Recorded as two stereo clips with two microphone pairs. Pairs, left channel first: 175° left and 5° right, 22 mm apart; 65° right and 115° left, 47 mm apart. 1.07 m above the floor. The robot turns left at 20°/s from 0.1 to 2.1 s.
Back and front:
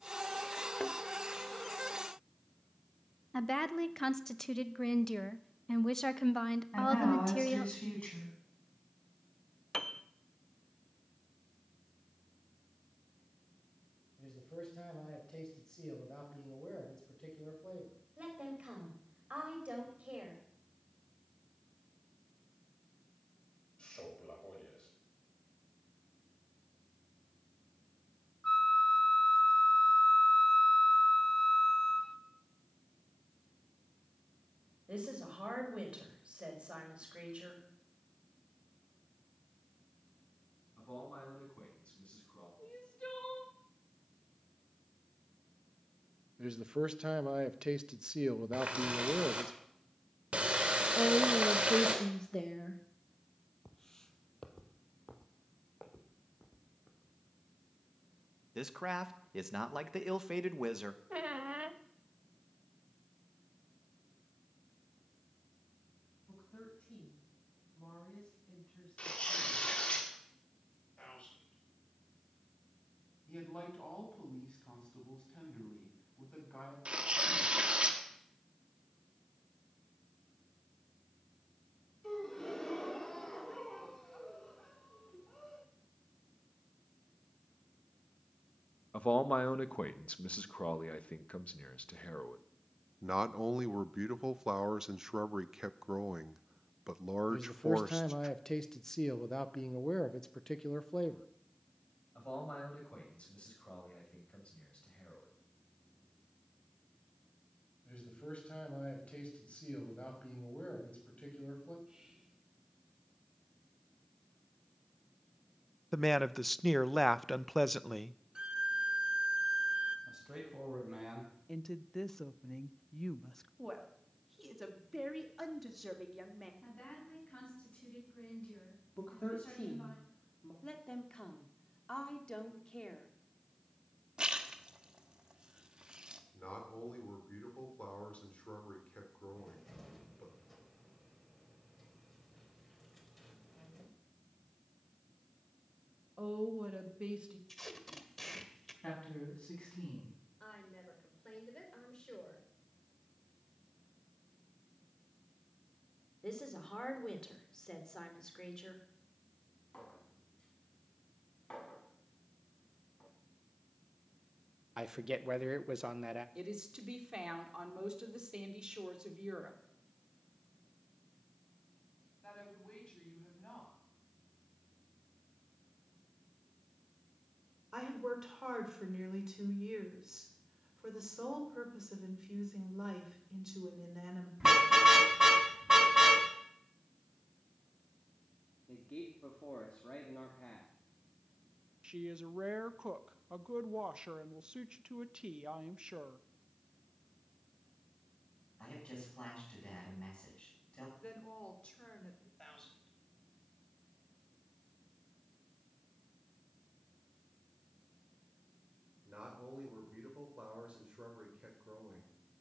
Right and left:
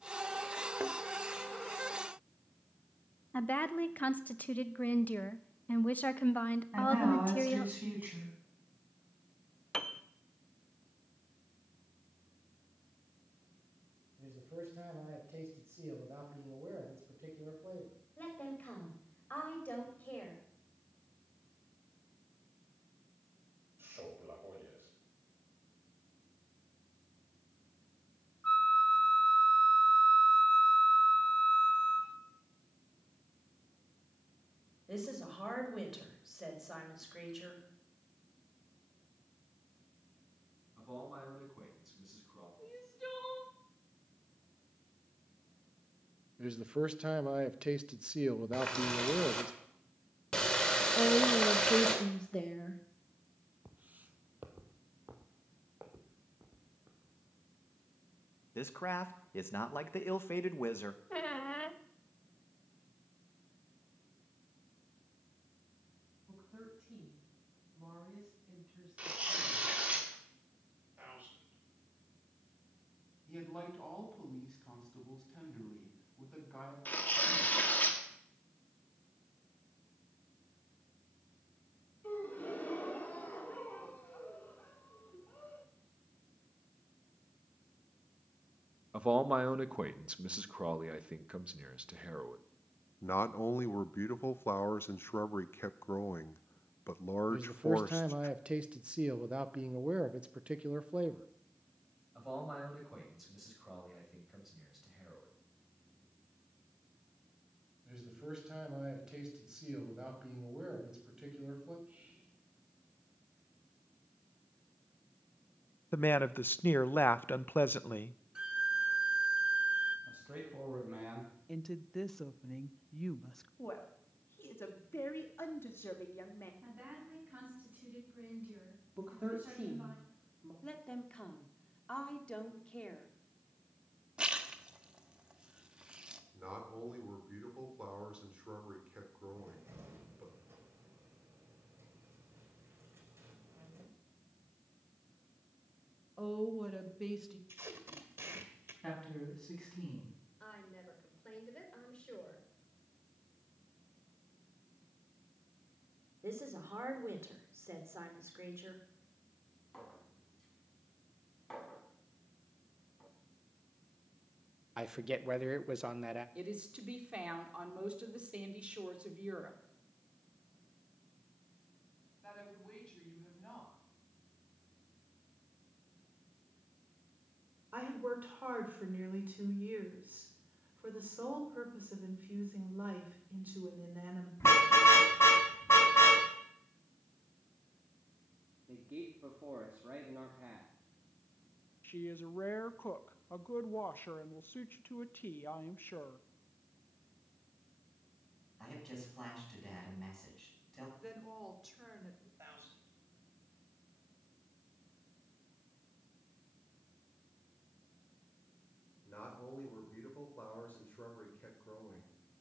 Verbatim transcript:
A badly constituted grandeur in which are combined and all the material. Let's choose future. It is the first time I have tasted seal without being aware of its particular flavor. Let them come. I don't care. Soplapollas. This is a hard winter, said Simon Screecher. Of all my own acquaintance, Missus Crawl. Please don't. It is the first time I have tasted seal without being aware of it. Oh, Jason's there. This craft is not like the ill-fated Whizzer. Book thirteen. Marius enters the thousand. He had liked all police constables tenderly, with a guile. Of all my own acquaintance, Missus Crawley, I think, comes nearest to heroine. Not only were beautiful flowers and shrubbery kept growing, but large forests. It is the first time I have tasted seal without being aware of its particular flavor. Of all my own acquaintance, Missus Crawley, I think, comes nearest to heroine. It is the first time I have tasted seal without being aware of its particular flavor. The man of the sneer laughed unpleasantly. A straightforward man. Into this opening you must. Well, he is a very undeserving young man. A badly constituted grandeur. Book thirteen. Let them come. I don't care. Not only were beautiful flowers and shrubbery kept growing, but oh, what a beastie. Chapter sixteen. I never complained of it, I'm sure. This is a hard winter, said Simon Screecher. I forget whether it was on that app. It is to be found on most of the sandy shores of Europe. That I would wager you have not. I had worked hard for nearly two years, for the sole purpose of infusing life into an inanimate. The gate before us, right in our path. She is a rare cook, a good washer, and will suit you to a T, I am sure. I have just flashed to Dad a message. Tell then all turn at the thousand. Not only were beautiful flowers and shrubbery kept growing,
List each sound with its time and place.
0.8 s a thud: 130° left, 1.1 m; by 1.0 s 125° left, 1.1 m
3.3 s a woman speaking: 115° right, 0.9 m
6.7 s a woman speaking: 160° left, 10 m
9.7 s a piano: 135° right, 0.8 m
14.2 s a man speaking: 130° left, 4.5 m
18.2 s a woman speaking: 15° right, 6 m
23.8 s a man speaking: 145° left, 6 m
28.4 s a flute: 130° right, 2.0 m
34.9 s a woman speaking: 30° left, 5.5 m
40.8 s a man speaking: 160° right, 8 m
42.6 s crying: 150° right, 2 m
46.4 s a man speaking: 50° left, 0.9 m
48.5 s a running tap: 5° left, 2.5 m
51.0 s a woman speaking: 135° right, 1.3 m
53.6 s footsteps: 130° left, 1.2 m; by 57.2 s 145° left, 3.5 m
58.5 s a man speaking: 65° right, 1.0 m
61.1 s a squeak: 5° right, 0.8 m
66.3 s a woman speaking: 170° right, 7 m
69.0 s tearing paper: 170° left, 3.5 m
71.0 s a man speaking: 165° left, 9 m
73.3 s a man speaking: 150° right, 6 m
76.8 s tearing paper: 20° right, 2 m
82.0 s a gasp: 115° right, 2.5 m
88.9 s a man speaking: 175° left, 0.9 m
93.0 s a man speaking: 65° right, 0.6 m
97.3 s a man speaking: 140° left, 0.8 m
102.2 s a man speaking: 160° right, 7 m
107.8 s a man speaking: 170° right, 5.5 m
111.9 s whispering: 55° left, 7 m
115.9 s a man speaking: 100° right, 0.5 m
118.3 s a violin: 45° left, 1.8 m
120.1 s a man speaking: 55° left, 5.5 m
121.5 s a woman speaking: 145° right, 0.6 m
123.6 s a woman speaking: 85° right, 2.5 m
126.6 s a woman speaking: 160° left, 9 m
129.0 s a woman speaking: 170° left, 2.5 m
130.6 s a woman speaking: 135° right, 2 m
134.2 s a splash: 45° left, 1.3 m
136.3 s a man speaking: straight behind, 4 m
139.4 s a cupboard door: 100° left, 4 m
146.2 s a woman speaking: 30° left, 1.7 m
147.5 s tape being pulled: 105° left, 1.6 m
148.8 s a man speaking: 145° right, 8.5 m
150.4 s a woman speaking: 130° right, 4 m
156.2 s a woman speaking: 120° left, 3 m
159.7 s a clink: 145° right, 6 m
164.8 s a man speaking: 45° left, 0.9 m
166.3 s a woman speaking: 50° left, 2.5 m
172.2 s a woman speaking: 140° right, 7.5 m
177.7 s a woman speaking: 65° left, 4 m
184.4 s a car horn: 65° right, 4 m
188.7 s a man speaking: 160° left, 2.5 m
191.8 s a woman speaking: 40° right, 0.8 m
198.6 s a man speaking: 150° right, 9 m
201.0 s a woman speaking: 160° right, 3 m
202.4 s a man speaking: 120° left, 5 m
209.1 s a man speaking: 25° right, 3 m